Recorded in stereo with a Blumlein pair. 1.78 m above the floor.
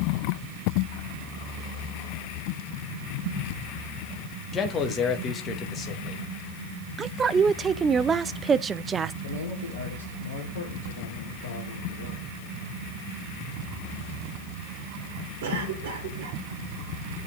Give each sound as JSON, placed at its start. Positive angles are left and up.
{"t": 4.5, "sound": "a man speaking", "azimuth_deg": 25, "distance_m": 2.0}
{"t": 7.0, "sound": "a woman speaking", "azimuth_deg": -20, "distance_m": 0.6}
{"t": 9.2, "sound": "a man speaking", "azimuth_deg": 65, "distance_m": 2.5}
{"t": 15.4, "sound": "a cough", "azimuth_deg": -55, "distance_m": 1.8}